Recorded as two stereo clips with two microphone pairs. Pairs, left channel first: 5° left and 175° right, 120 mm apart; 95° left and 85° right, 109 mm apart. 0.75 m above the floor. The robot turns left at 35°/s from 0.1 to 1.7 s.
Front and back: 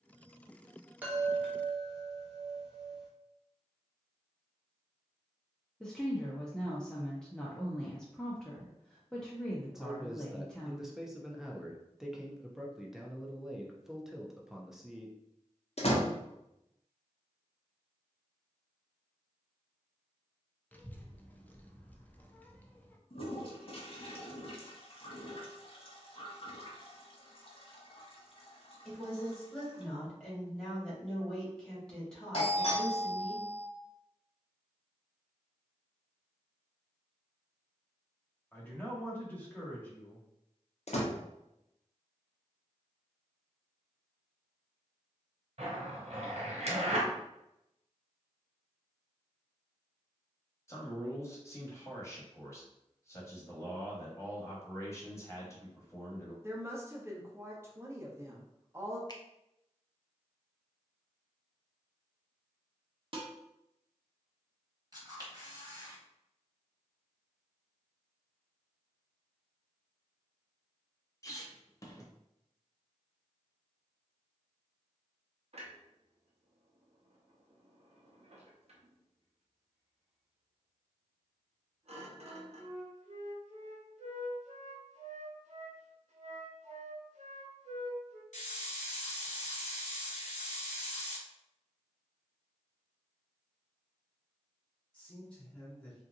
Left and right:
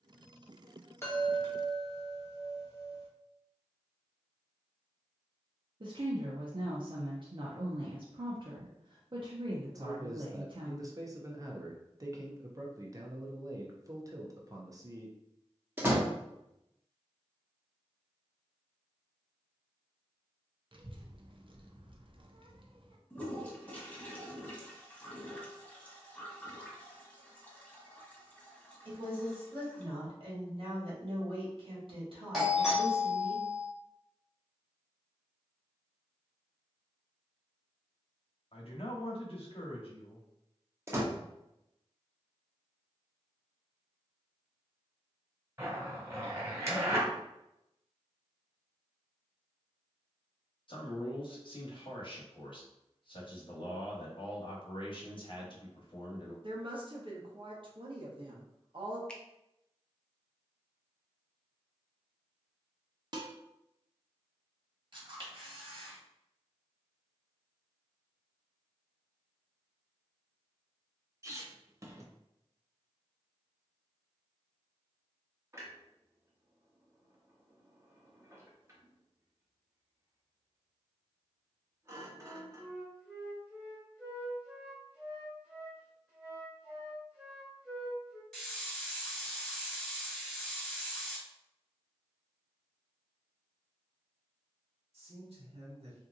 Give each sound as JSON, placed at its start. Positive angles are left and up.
{"t": 1.0, "sound": "a chime", "azimuth_deg": 120, "distance_m": 1.0}
{"t": 5.8, "sound": "a woman speaking", "azimuth_deg": -75, "distance_m": 0.6}
{"t": 9.8, "sound": "a man speaking", "azimuth_deg": -85, "distance_m": 0.6}
{"t": 15.8, "sound": "a door slam", "azimuth_deg": -15, "distance_m": 1.0}
{"t": 20.7, "sound": "a child speaking", "azimuth_deg": -65, "distance_m": 0.6}
{"t": 23.1, "sound": "a toilet flushing", "azimuth_deg": 25, "distance_m": 0.9}
{"t": 28.9, "sound": "a woman speaking", "azimuth_deg": -75, "distance_m": 1.7}
{"t": 32.3, "sound": "a doorbell", "azimuth_deg": 5, "distance_m": 1.8}
{"t": 38.5, "sound": "a man speaking", "azimuth_deg": 80, "distance_m": 1.1}
{"t": 40.9, "sound": "a door slam", "azimuth_deg": -20, "distance_m": 0.7}
{"t": 45.6, "sound": "a zipper", "azimuth_deg": -150, "distance_m": 1.3}
{"t": 50.7, "sound": "a man speaking", "azimuth_deg": 65, "distance_m": 1.2}
{"t": 56.4, "sound": "a woman speaking", "azimuth_deg": -110, "distance_m": 0.9}
{"t": 59.1, "sound": "a finger snap", "azimuth_deg": 25, "distance_m": 0.5}
{"t": 63.1, "sound": "dishes clattering", "azimuth_deg": -130, "distance_m": 0.7}
{"t": 64.9, "sound": "a camera shutter", "azimuth_deg": -120, "distance_m": 1.4}
{"t": 71.2, "sound": "a squeak", "azimuth_deg": -35, "distance_m": 0.6}
{"t": 75.5, "sound": "a clunk", "azimuth_deg": -150, "distance_m": 0.9}
{"t": 82.2, "sound": "a flute", "azimuth_deg": -165, "distance_m": 1.1}
{"t": 88.3, "sound": "a hiss", "azimuth_deg": 10, "distance_m": 1.6}
{"t": 94.9, "sound": "a man speaking", "azimuth_deg": -75, "distance_m": 1.7}